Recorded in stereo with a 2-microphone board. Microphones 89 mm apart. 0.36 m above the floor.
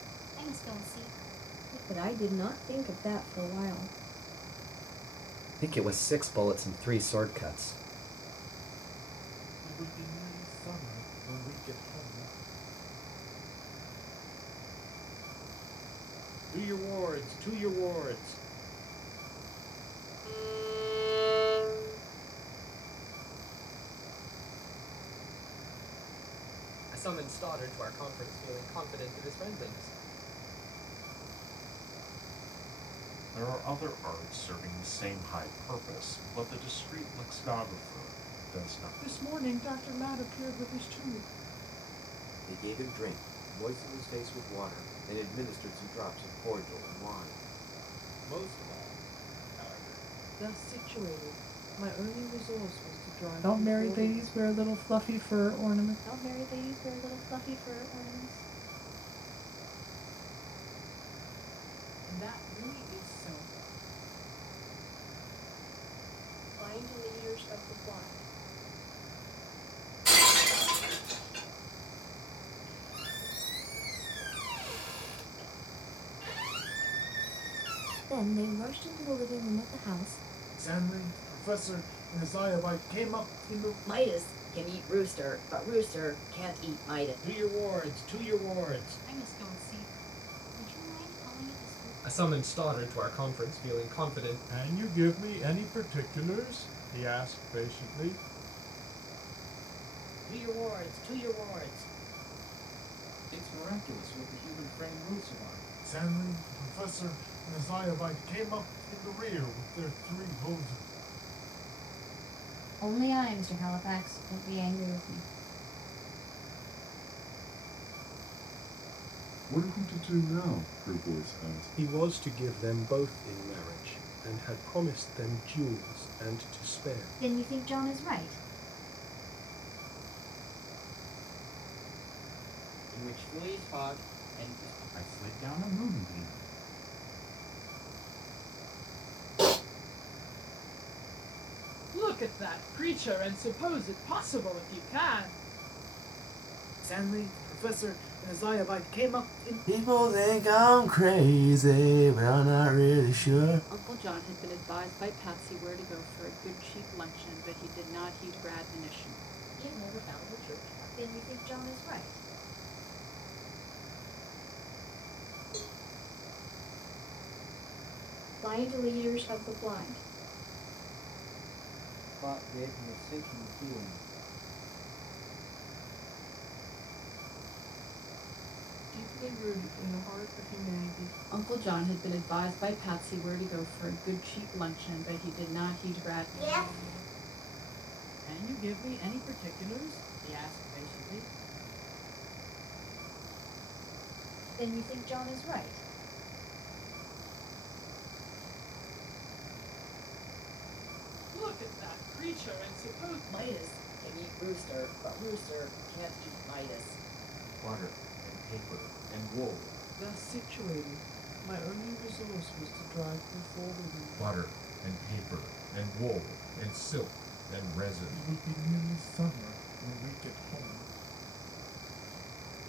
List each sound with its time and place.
0.4 s a woman speaking: 30° left (ahead or behind), 2 m
1.9 s a woman speaking: 25° right (ahead or behind), 0.8 m
5.6 s a man speaking: 25° right (ahead or behind), 0.8 m
9.6 s a man speaking: 10° left (ahead or behind), 1.0 m
16.5 s a man speaking: 25° left (ahead or behind), 0.9 m
20.2 s a violin: 20° left (ahead or behind), 0.8 m
26.9 s a man speaking: 25° left (ahead or behind), 1.2 m
33.3 s a man speaking: 10° left (ahead or behind), 2.5 m
39.0 s a woman speaking: 15° left (ahead or behind), 1.1 m
42.5 s a man speaking: 40° left (ahead or behind), 1.1 m
48.3 s a man speaking: 10° left (ahead or behind), 1.2 m
50.4 s a woman speaking: 10° right (ahead or behind), 0.8 m
53.4 s a woman speaking: 25° right (ahead or behind), 0.9 m
56.0 s a woman speaking: 10° left (ahead or behind), 0.8 m
62.1 s a woman speaking: 25° left (ahead or behind), 2.0 m
66.6 s a woman speaking: 15° left (ahead or behind), 2.5 m
70.0 s breaking glass: 5° left (ahead or behind), 1.9 m
72.7 s a squeak: 15° left (ahead or behind), 2.5 m
78.1 s a woman speaking: 25° right (ahead or behind), 0.9 m
80.6 s a man speaking: 40° left (ahead or behind), 1.1 m
83.8 s a woman speaking: 5° right (ahead or behind), 1.5 m
87.2 s a man speaking: 10° left (ahead or behind), 2.5 m
89.1 s a woman speaking: 5° left (ahead or behind), 1.6 m
92.0 s a man speaking: 30° right (ahead or behind), 2 m
94.5 s a man speaking: 35° right (ahead or behind), 1.0 m
100.3 s a man speaking: centre (ahead or behind), 2 m
103.3 s a woman speaking: 45° left (ahead or behind), 2 m
105.8 s a man speaking: 15° left (ahead or behind), 2.5 m
112.8 s a woman speaking: 30° left (ahead or behind), 2.5 m
119.5 s a man speaking: 25° left (ahead or behind), 1.5 m
121.8 s a man speaking: 15° right (ahead or behind), 0.9 m
127.2 s a woman speaking: 15° left (ahead or behind), 2.5 m
132.9 s a man speaking: 20° left (ahead or behind), 2 m
134.9 s a man speaking: 30° left (ahead or behind), 2.5 m
139.4 s typing on a keyboard: 5° right (ahead or behind), 1.7 m
141.9 s a woman speaking: 25° left (ahead or behind), 0.9 m
146.8 s a man speaking: 20° left (ahead or behind), 1.0 m
149.7 s singing: 40° right (ahead or behind), 0.8 m
153.7 s a woman speaking: 5° right (ahead or behind), 0.8 m
159.6 s a man speaking: 55° left (ahead or behind), 2 m
161.0 s a woman speaking: 25° left (ahead or behind), 2 m
165.5 s a cowbell: 25° right (ahead or behind), 1.3 m
168.4 s a woman speaking: 15° right (ahead or behind), 1.4 m
172.1 s a man speaking: 30° right (ahead or behind), 1.6 m
178.9 s a woman speaking: 10° left (ahead or behind), 2.5 m
181.3 s a woman speaking: 50° left (ahead or behind), 2.0 m
186.3 s a child speaking: 20° left (ahead or behind), 2 m
188.2 s a man speaking: 20° right (ahead or behind), 1.1 m
194.6 s a woman speaking: 40° left (ahead or behind), 1.7 m
201.3 s a woman speaking: centre (ahead or behind), 2 m
203.3 s a woman speaking: 50° left (ahead or behind), 1.7 m
207.6 s a man speaking: 10° right (ahead or behind), 1.2 m
210.0 s a woman speaking: centre (ahead or behind), 1.3 m
214.2 s a man speaking: 35° right (ahead or behind), 2 m
218.1 s a man speaking: 45° right (ahead or behind), 1.5 m